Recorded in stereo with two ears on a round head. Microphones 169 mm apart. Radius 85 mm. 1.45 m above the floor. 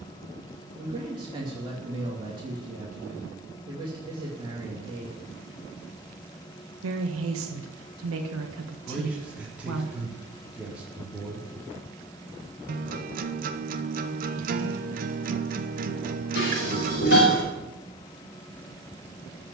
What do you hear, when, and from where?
0.8 s a man speaking: 25° right (ahead or behind), 2.5 m
6.8 s a woman speaking: 85° right, 1.4 m
8.9 s a man speaking: 5° right (ahead or behind), 3.5 m
12.7 s a guitar: 45° right (ahead or behind), 0.8 m
16.4 s dishes clattering: 60° left (ahead or behind), 4.5 m